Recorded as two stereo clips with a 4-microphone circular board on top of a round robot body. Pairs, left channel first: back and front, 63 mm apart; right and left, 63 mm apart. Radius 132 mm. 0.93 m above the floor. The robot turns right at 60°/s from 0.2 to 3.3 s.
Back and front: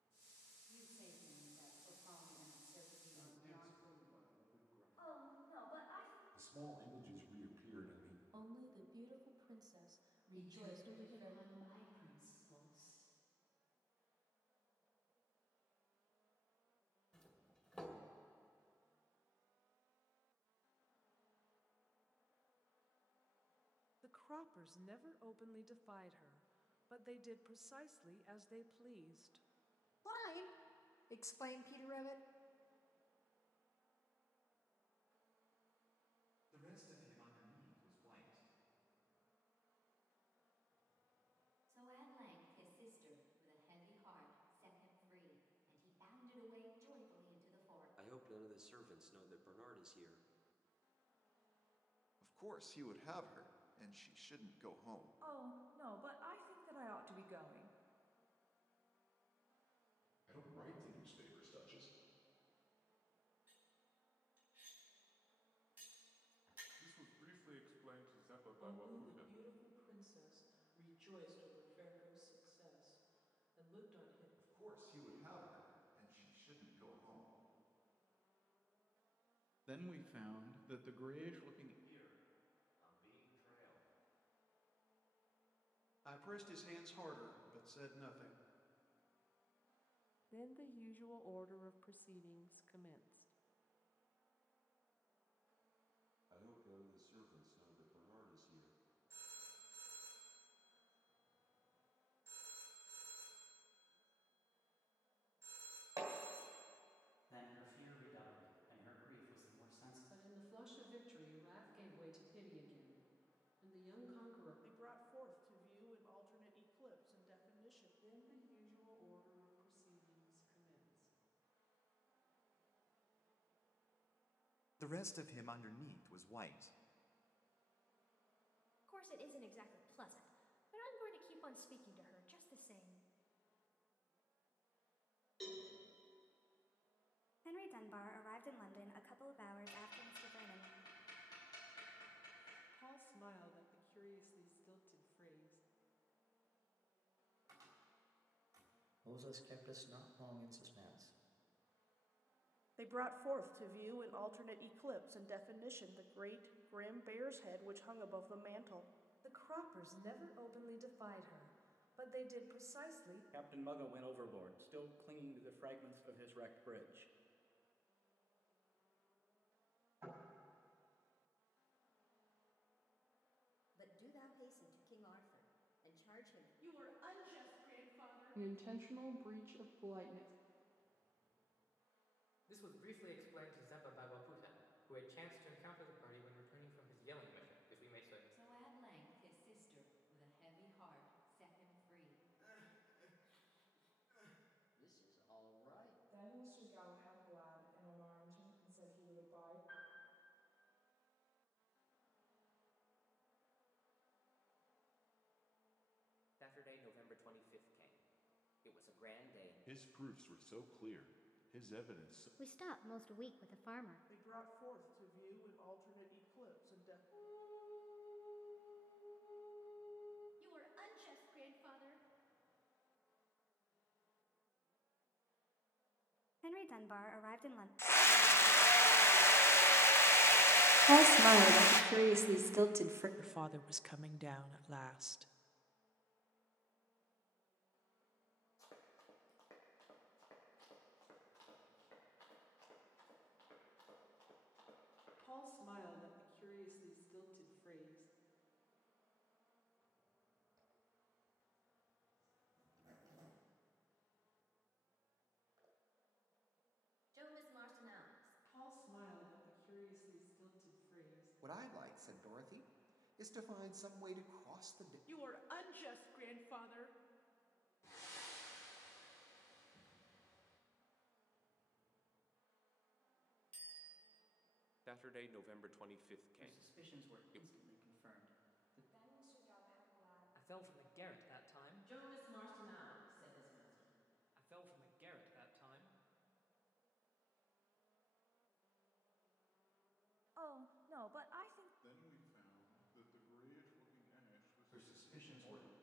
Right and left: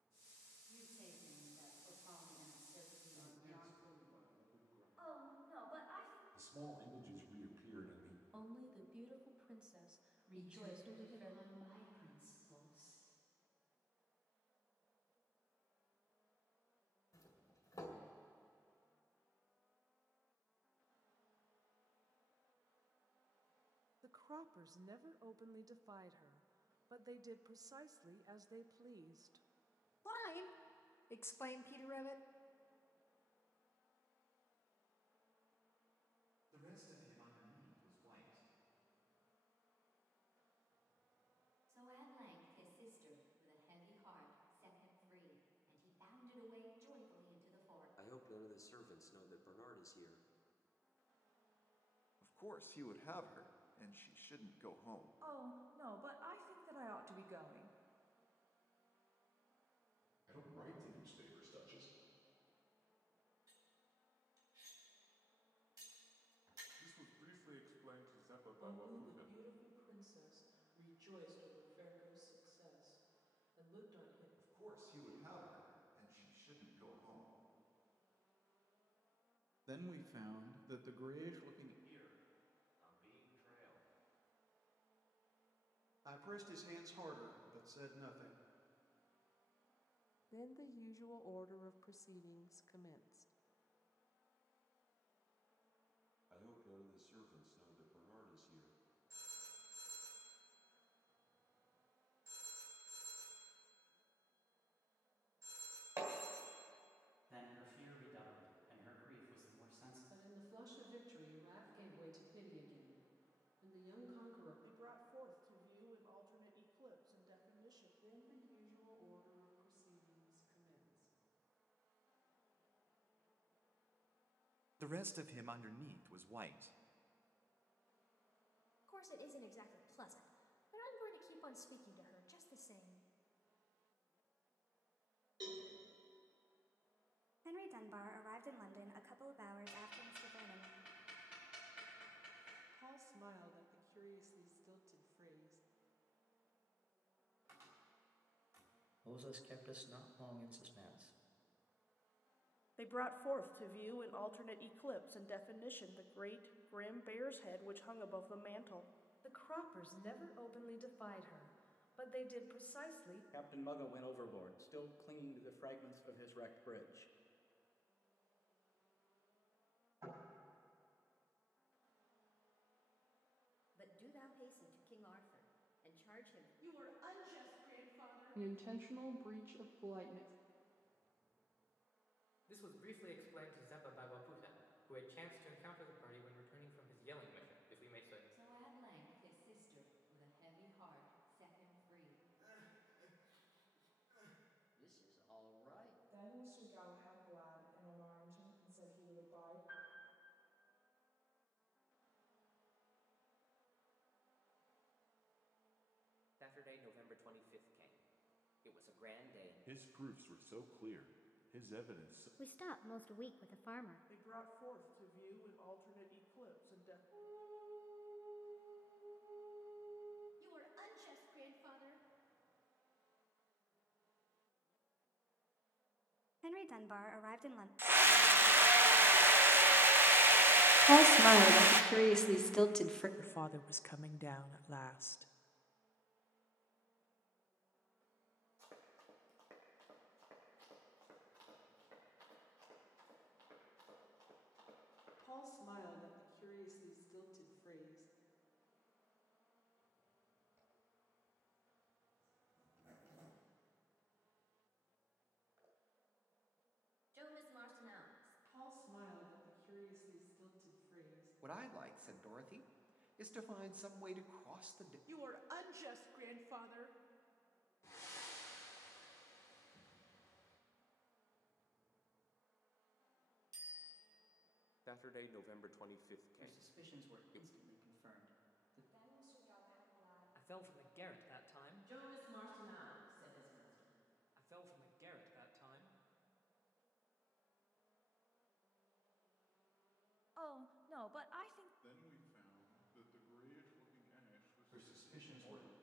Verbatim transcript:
You say things that autonomy and uncertainty are beyond belief. Oh, no, but I... The small images reappeared and the... Only the beautiful princess rejoiced to defend my principles. The croppers never openly defied her, but they did precisely as they pleased. Fine, explained Peter Rabbit. The rest of him underneath was white. So at length his sister, with a heavy heart, set him free, and he bounded away joyfully into the forest. I hope none of the servants know that Bernard is here. Of course, he would have her, and she shouldn't go home. Oh, no, but I think that I ought to be going. I don't write the newspapers, Duchess. This was briefly explained to Zeppa by Wapuda. The beautiful princess rejoiced over Pharaoh's success and looked on him. Of course, he would have her, and she shouldn't go home. Then we found that the grayish-looking ear are being trailed. I pressed his hands harder, but said nothing. Then the usual order of proceedings commenced. I hope none of the servants know that Bernard is here. Then her fear redoubled, and her grief was the more sensible. But in the flush of victory, wrath gave way to pity again. And the young conqueror be brought forth to view with alternate eclipse and definition. Then the usual order of proceedings commenced. The rest of him underneath was white. Of course, it isn't exactly pleasant, but I'm going to keep on speaking to her just the same. Henry Dunbar arrived in London a couple of hours after Mister Vernon. Paul smiled at the curiously stilted phrase. Moses kept us not long in suspense. They brought forth to view in alternate eclipse and definition the great, grim bear's head which hung above the mantle. The croppers never openly defied her, but they did precisely... Captain Mugga went overboard, still clinging to the fragments of his wrecked bridge. But do thou hasten to King Arthur, and charge him. You were unjust, grandfather. An intentional breach of politeness. This was briefly explained to Zeppa by Waputa, who had chanced to encounter the party when returning from his yelling mission, if we may say. So at length his sister, with a heavy heart, set him free. This is all right. Then Mister Galahad glad and alarmed him and said he would abide. Saturday, November twenty-fifth came. It was a grand day. His proofs were so clear. His evidence... We stopped most a week with a farmer. They brought forth to view an alternate eclipse and death. You were unjust, grandfather. Henry Dunbar arrived in London. Paul smiled at the curiously stilted frick. Her father was coming down at last. Paul smiled at the curiously stilted phrase. Jonas Martineau. Paul smiled at the curiously stilted phrase. What I like, said Dorothy, is to find some way to cross the... You are unjust, grandfather. Saturday, November twenty-fifth came. Her suspicions were instantly confirmed. The I fell from the garret that time. Jonas Martineau, said his master. I fell from the garret that time. Oh, no, but I think... Then we found that the grayish-looking ash was... Her suspicions were...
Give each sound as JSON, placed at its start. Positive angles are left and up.
{"t": 0.7, "sound": "a woman speaking", "azimuth_deg": -40, "distance_m": 5.0}
{"t": 3.1, "sound": "a man speaking", "azimuth_deg": 80, "distance_m": 1.9}
{"t": 5.0, "sound": "a woman speaking", "azimuth_deg": 170, "distance_m": 5.0}
{"t": 6.3, "sound": "a man speaking", "azimuth_deg": 50, "distance_m": 2.5}
{"t": 8.3, "sound": "a woman speaking", "azimuth_deg": 15, "distance_m": 1.4}
{"t": 10.3, "sound": "a woman speaking", "azimuth_deg": 160, "distance_m": 2.5}
{"t": 17.1, "sound": "a doorbell", "azimuth_deg": -105, "distance_m": 2.0}
{"t": 24.0, "sound": "a woman speaking", "azimuth_deg": 85, "distance_m": 0.5}
{"t": 30.1, "sound": "a woman speaking", "azimuth_deg": -140, "distance_m": 0.8}
{"t": 36.5, "sound": "a man speaking", "azimuth_deg": 80, "distance_m": 4.5}
{"t": 41.7, "sound": "a woman speaking", "azimuth_deg": 50, "distance_m": 3.5}
{"t": 48.0, "sound": "a man speaking", "azimuth_deg": -80, "distance_m": 1.1}
{"t": 52.2, "sound": "a man speaking", "azimuth_deg": -95, "distance_m": 0.9}
{"t": 55.2, "sound": "a woman speaking", "azimuth_deg": 50, "distance_m": 1.2}
{"t": 60.3, "sound": "a man speaking", "azimuth_deg": 105, "distance_m": 4.5}
{"t": 63.5, "sound": "cutlery clinking", "azimuth_deg": 60, "distance_m": 4.0}
{"t": 66.8, "sound": "a man speaking", "azimuth_deg": 70, "distance_m": 2.0}
{"t": 68.6, "sound": "a woman speaking", "azimuth_deg": 80, "distance_m": 3.0}
{"t": 74.4, "sound": "a man speaking", "azimuth_deg": 55, "distance_m": 6.0}
{"t": 79.7, "sound": "a man speaking", "azimuth_deg": 75, "distance_m": 0.9}
{"t": 81.8, "sound": "a man speaking", "azimuth_deg": 150, "distance_m": 4.0}
{"t": 86.0, "sound": "a man speaking", "azimuth_deg": 100, "distance_m": 1.8}
{"t": 90.3, "sound": "a woman speaking", "azimuth_deg": -120, "distance_m": 0.6}
{"t": 96.3, "sound": "a man speaking", "azimuth_deg": 15, "distance_m": 1.4}
{"t": 99.1, "sound": "a phone ringing", "azimuth_deg": 55, "distance_m": 5.0}
{"t": 106.0, "sound": "hammering", "azimuth_deg": 45, "distance_m": 2.5}
{"t": 107.3, "sound": "a man speaking", "azimuth_deg": 145, "distance_m": 5.5}
{"t": 110.1, "sound": "a woman speaking", "azimuth_deg": 80, "distance_m": 2.5}
{"t": 114.6, "sound": "a woman speaking", "azimuth_deg": 90, "distance_m": 1.2}
{"t": 118.0, "sound": "a woman speaking", "azimuth_deg": 95, "distance_m": 4.5}
{"t": 124.8, "sound": "a man speaking", "azimuth_deg": 140, "distance_m": 0.7}
{"t": 128.9, "sound": "a woman speaking", "azimuth_deg": -115, "distance_m": 1.3}
{"t": 135.4, "sound": "a cowbell", "azimuth_deg": 90, "distance_m": 3.5}
{"t": 137.4, "sound": "a woman speaking", "azimuth_deg": 125, "distance_m": 1.1}
{"t": 139.7, "sound": "ticking", "azimuth_deg": 160, "distance_m": 4.5}
{"t": 142.7, "sound": "a woman speaking", "azimuth_deg": 120, "distance_m": 1.4}
{"t": 147.5, "sound": "a cupboard door", "azimuth_deg": 40, "distance_m": 1.6}
{"t": 149.0, "sound": "a man speaking", "azimuth_deg": 20, "distance_m": 1.5}
{"t": 152.8, "sound": "a woman speaking", "azimuth_deg": -40, "distance_m": 0.8}
{"t": 159.2, "sound": "a woman speaking", "azimuth_deg": -25, "distance_m": 1.1}
{"t": 163.3, "sound": "a man speaking", "azimuth_deg": -55, "distance_m": 1.0}
{"t": 170.0, "sound": "knocking", "azimuth_deg": 55, "distance_m": 6.0}
{"t": 173.8, "sound": "a woman speaking", "azimuth_deg": -155, "distance_m": 1.4}
{"t": 176.6, "sound": "a woman speaking", "azimuth_deg": 60, "distance_m": 3.0}
{"t": 178.3, "sound": "a woman speaking", "azimuth_deg": 45, "distance_m": 0.9}
{"t": 182.5, "sound": "a man speaking", "azimuth_deg": -145, "distance_m": 2.0}
{"t": 188.3, "sound": "a woman speaking", "azimuth_deg": 90, "distance_m": 2.0}
{"t": 192.4, "sound": "crying", "azimuth_deg": 100, "distance_m": 2.0}
{"t": 194.8, "sound": "a man speaking", "azimuth_deg": -175, "distance_m": 2.0}
{"t": 196.1, "sound": "a woman speaking", "azimuth_deg": 45, "distance_m": 4.0}
{"t": 199.7, "sound": "a piano", "azimuth_deg": 130, "distance_m": 6.0}
{"t": 206.4, "sound": "a man speaking", "azimuth_deg": 135, "distance_m": 1.4}
{"t": 209.7, "sound": "a man speaking", "azimuth_deg": 110, "distance_m": 0.8}
{"t": 212.4, "sound": "a woman speaking", "azimuth_deg": -125, "distance_m": 0.6}
{"t": 214.1, "sound": "a woman speaking", "azimuth_deg": -145, "distance_m": 1.6}
{"t": 217.1, "sound": "a flute", "azimuth_deg": 135, "distance_m": 0.8}
{"t": 220.4, "sound": "a woman speaking", "azimuth_deg": 70, "distance_m": 2.5}
{"t": 226.4, "sound": "a woman speaking", "azimuth_deg": 150, "distance_m": 0.7}
{"t": 227.8, "sound": "a scream", "azimuth_deg": 135, "distance_m": 1.3}
{"t": 230.8, "sound": "a woman speaking", "azimuth_deg": -15, "distance_m": 1.0}
{"t": 233.2, "sound": "a woman speaking", "azimuth_deg": -80, "distance_m": 0.5}
{"t": 238.6, "sound": "running footsteps", "azimuth_deg": 140, "distance_m": 1.7}
{"t": 245.2, "sound": "a woman speaking", "azimuth_deg": -115, "distance_m": 2.0}
{"t": 250.6, "sound": "a zipper", "azimuth_deg": 40, "distance_m": 2.0}
{"t": 257.1, "sound": "a woman speaking", "azimuth_deg": 35, "distance_m": 2.0}
{"t": 258.4, "sound": "a woman speaking", "azimuth_deg": 135, "distance_m": 3.5}
{"t": 261.4, "sound": "a man speaking", "azimuth_deg": 20, "distance_m": 0.9}
{"t": 265.1, "sound": "a woman speaking", "azimuth_deg": 120, "distance_m": 1.1}
{"t": 267.8, "sound": "breathing", "azimuth_deg": -135, "distance_m": 0.6}
{"t": 273.5, "sound": "a bicycle bell", "azimuth_deg": 110, "distance_m": 3.5}
{"t": 274.9, "sound": "a man speaking", "azimuth_deg": -85, "distance_m": 0.7}
{"t": 276.4, "sound": "a man speaking", "azimuth_deg": 70, "distance_m": 2.0}
{"t": 278.9, "sound": "a woman speaking", "azimuth_deg": 75, "distance_m": 5.0}
{"t": 280.4, "sound": "a man speaking", "azimuth_deg": -140, "distance_m": 1.2}
{"t": 281.9, "sound": "a woman speaking", "azimuth_deg": 100, "distance_m": 5.5}
{"t": 284.4, "sound": "a man speaking", "azimuth_deg": 60, "distance_m": 1.6}
{"t": 290.4, "sound": "a woman speaking", "azimuth_deg": 10, "distance_m": 0.6}
{"t": 291.8, "sound": "a man speaking", "azimuth_deg": -160, "distance_m": 2.5}
{"t": 294.7, "sound": "a man speaking", "azimuth_deg": 120, "distance_m": 4.5}